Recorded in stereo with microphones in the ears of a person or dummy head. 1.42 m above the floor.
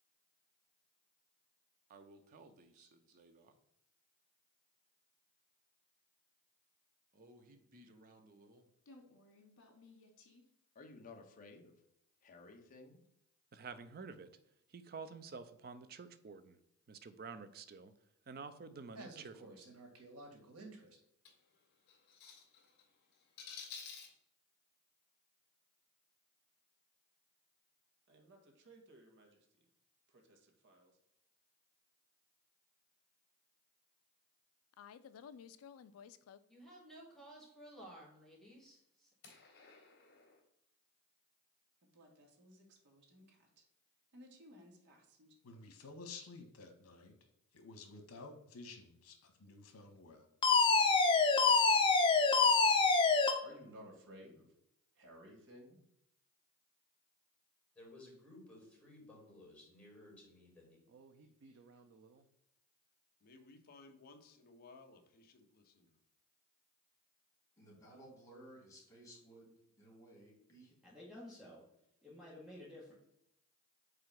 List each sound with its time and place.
1.9 s a man speaking: 45° right (ahead or behind), 0.7 m
7.1 s a man speaking: 50° right (ahead or behind), 1.2 m
8.8 s a woman speaking: 75° left (ahead or behind), 2.5 m
10.8 s a man speaking: 50° left (ahead or behind), 1.4 m
13.5 s a man speaking: 50° right (ahead or behind), 0.5 m
18.9 s a man speaking: 80° right, 2 m
21.2 s a dropped coin: 60° left (ahead or behind), 1.9 m
28.1 s a man speaking: 65° right (ahead or behind), 1.8 m
34.7 s a woman speaking: 85° left, 0.5 m
36.5 s a woman speaking: 5° left (ahead or behind), 3 m
39.2 s a gunshot: 60° left (ahead or behind), 2.5 m
41.8 s a woman speaking: 60° right (ahead or behind), 2.5 m
45.4 s a man speaking: 85° left, 1.5 m
50.4 s a fire alarm: 25° left (ahead or behind), 0.7 m
53.4 s a man speaking: 70° right (ahead or behind), 2.5 m
57.8 s a man speaking: 10° left (ahead or behind), 4 m
60.9 s a man speaking: 65° right (ahead or behind), 0.6 m
63.2 s a man speaking: 50° left (ahead or behind), 1.3 m
67.6 s a man speaking: 15° left (ahead or behind), 4 m
70.8 s a man speaking: 5° right (ahead or behind), 2.0 m